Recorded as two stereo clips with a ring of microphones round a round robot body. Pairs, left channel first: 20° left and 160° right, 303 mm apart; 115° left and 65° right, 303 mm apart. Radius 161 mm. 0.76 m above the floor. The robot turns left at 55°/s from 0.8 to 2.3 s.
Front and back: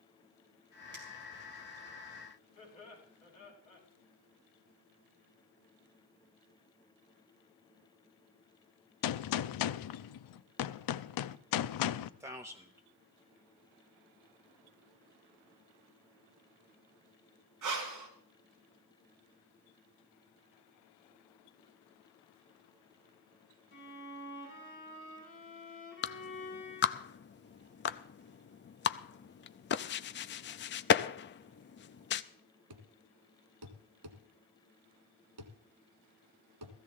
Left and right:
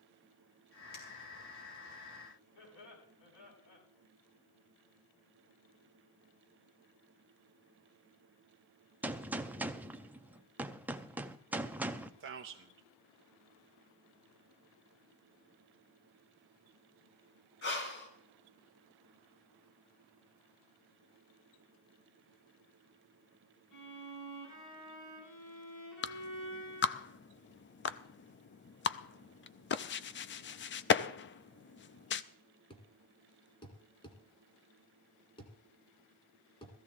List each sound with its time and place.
0.9 s a finger snap: 175° left, 5 m; by 1.0 s 165° left, 5 m
2.5 s laughter: 90° left, 7.5 m
9.0 s a gunshot: 15° left, 0.6 m
12.2 s a man speaking: 80° right, 0.8 m
17.6 s breathing: 170° left, 3 m
23.7 s a violin: 80° left, 7 m
26.0 s a clap: 70° left, 0.6 m
32.7 s a thud: 175° right, 1.4 m